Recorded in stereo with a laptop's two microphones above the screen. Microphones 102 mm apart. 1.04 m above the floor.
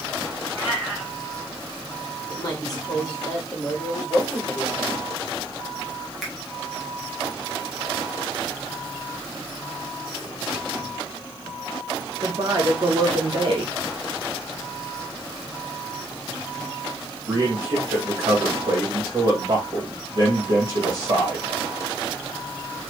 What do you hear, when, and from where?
0.5 s a cat meowing: 10° right (ahead or behind), 2 m
2.3 s a woman speaking: 35° left (ahead or behind), 1.5 m
6.2 s a finger snap: centre (ahead or behind), 1.4 m
12.2 s a woman speaking: 55° right (ahead or behind), 1.3 m
17.3 s a man speaking: 45° right (ahead or behind), 1.8 m